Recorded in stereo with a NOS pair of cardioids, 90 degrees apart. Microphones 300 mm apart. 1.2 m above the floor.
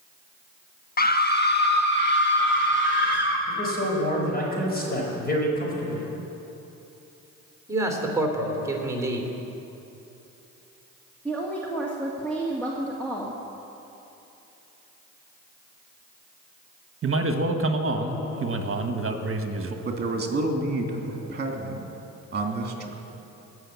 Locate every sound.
1.0 s a scream: 30° left, 1.2 m; by 3.4 s 40° left, 4 m
3.5 s a man speaking: 30° left, 5 m
7.7 s a man speaking: 10° right, 3 m
11.2 s a woman speaking: 5° left, 1.9 m
17.0 s a man speaking: 45° right, 1.5 m
19.9 s a man speaking: 35° right, 2.5 m